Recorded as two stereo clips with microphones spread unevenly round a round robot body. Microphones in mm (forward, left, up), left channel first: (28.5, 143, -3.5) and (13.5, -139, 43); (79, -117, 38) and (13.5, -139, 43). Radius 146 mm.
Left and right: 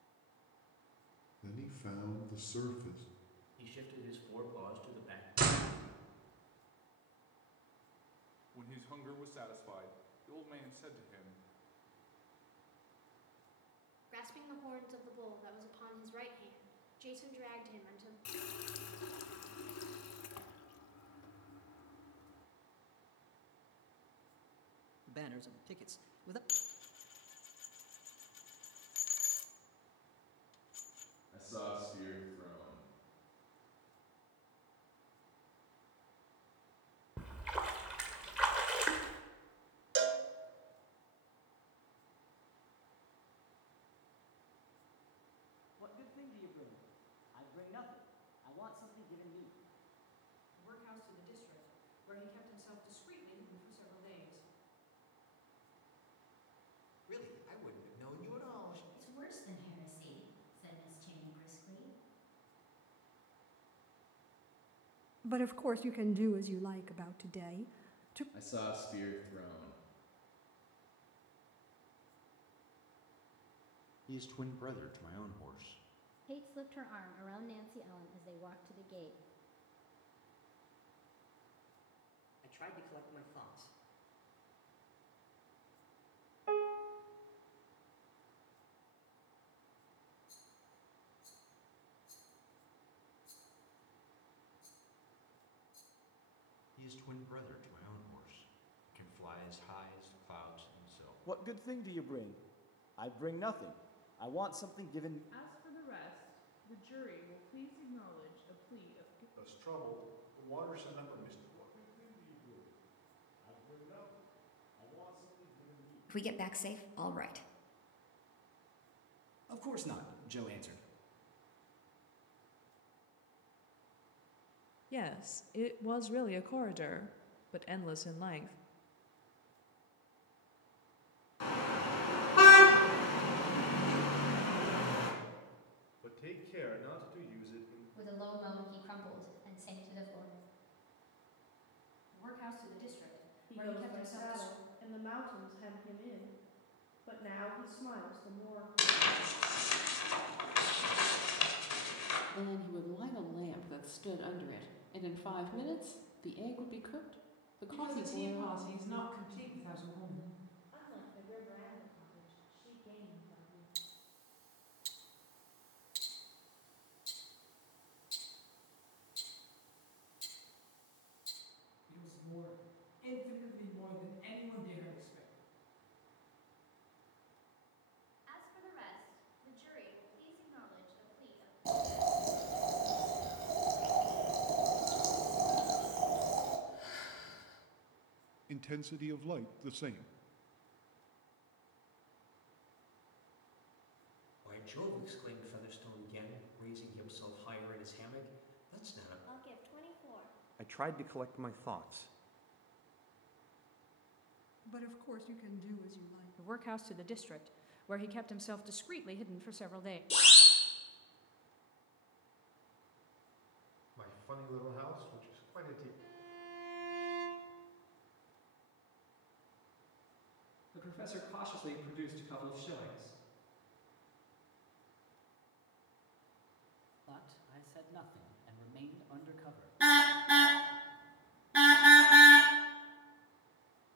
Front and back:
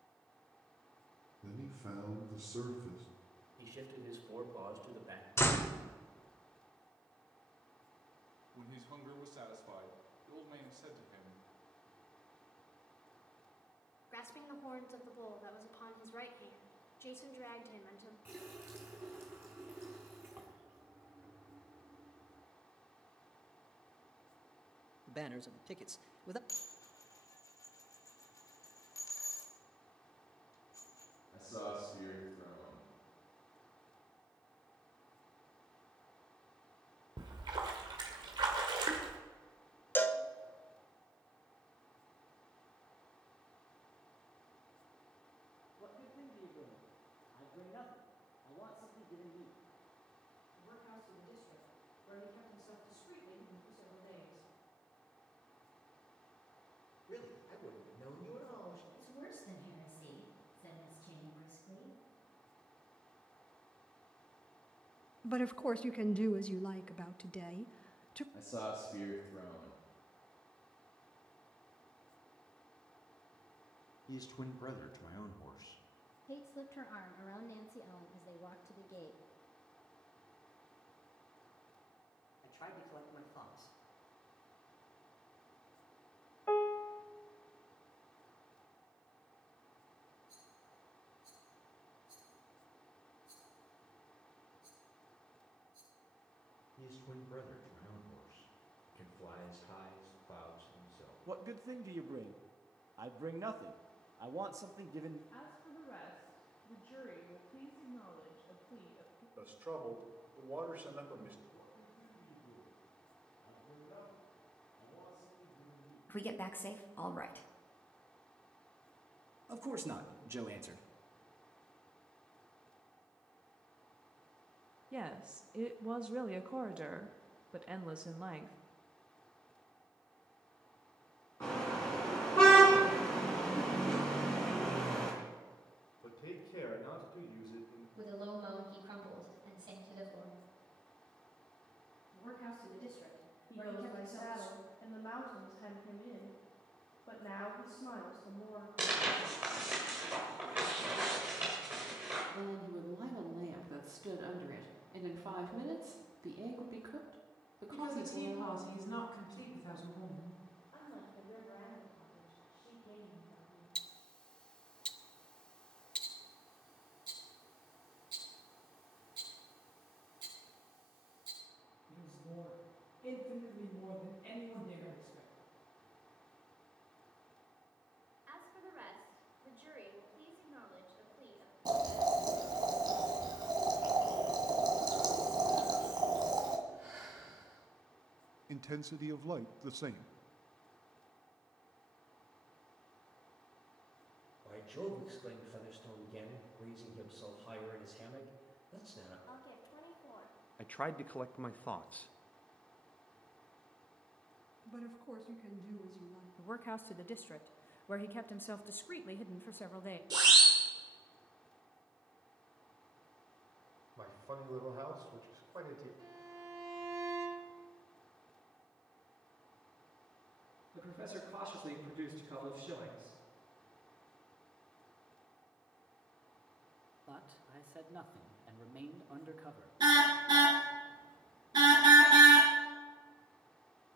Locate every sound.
1.4 s a man speaking: 140° left, 1.9 m
3.6 s a man speaking: 135° right, 4 m
5.4 s a door slam: 35° right, 2 m
8.5 s a man speaking: straight behind, 1.8 m
14.1 s a woman speaking: 30° right, 2.5 m
18.2 s a running tap: 120° left, 0.8 m
25.1 s a man speaking: 75° right, 0.8 m
26.5 s dishes clattering: 55° left, 0.8 m
31.3 s a man speaking: 5° left, 7 m
37.2 s a splash: straight behind, 1.6 m
40.0 s a cowbell: 45° right, 1.4 m
45.8 s a man speaking: 75° left, 1.3 m
50.6 s a woman speaking: 60° left, 2.5 m
57.1 s a man speaking: 75° left, 2 m
58.9 s a woman speaking: 65° left, 8 m
65.2 s a woman speaking: 5° left, 0.7 m
68.3 s a man speaking: 55° left, 1.5 m
74.1 s a man speaking: 15° left, 1.5 m
76.3 s a woman speaking: straight ahead, 1.1 m
82.4 s a man speaking: 35° left, 2.5 m
86.5 s a piano: 40° right, 0.9 m
90.3 s a rattle: 150° left, 6.5 m
96.8 s a man speaking: 80° left, 2 m
101.3 s a man speaking: 155° left, 0.7 m
105.3 s a woman speaking: 70° left, 1.3 m
109.4 s a man speaking: 105° right, 3 m
111.5 s a man speaking: 30° left, 7.5 m
116.1 s a woman speaking: 55° left, 0.9 m
119.5 s a man speaking: 110° right, 1.5 m
124.9 s a woman speaking: 120° left, 0.6 m
131.4 s a car horn: 95° left, 4.5 m
136.0 s a man speaking: 35° left, 2.5 m
137.9 s a woman speaking: 165° left, 5 m
142.1 s a woman speaking: 80° left, 6 m
143.5 s a woman speaking: 35° left, 2.0 m
148.8 s tearing paper: 120° left, 2 m
152.3 s a woman speaking: 155° left, 1.8 m
157.7 s a woman speaking: 15° left, 6 m
160.7 s a woman speaking: 15° left, 3 m
163.8 s ticking: 55° right, 1.2 m
166.0 s ticking: 165° left, 5.5 m
171.9 s a man speaking: 80° left, 5 m
178.3 s a woman speaking: 100° right, 3 m
181.7 s boiling: 155° right, 2 m
186.7 s breathing: 125° left, 1.2 m
188.5 s a man speaking: 155° right, 0.5 m
194.4 s a man speaking: 110° left, 3 m
199.3 s a woman speaking: 25° left, 1.8 m
200.6 s a man speaking: straight ahead, 0.6 m
204.7 s a woman speaking: 100° left, 1.1 m
206.4 s a woman speaking: 15° left, 0.8 m
210.1 s a siren: 155° left, 2.5 m
214.0 s a man speaking: 135° right, 3.5 m
216.0 s a violin: 145° right, 6.5 m
220.7 s a man speaking: 165° left, 8 m
227.1 s a man speaking: 95° right, 1.7 m
229.8 s a car horn: 175° right, 4.5 m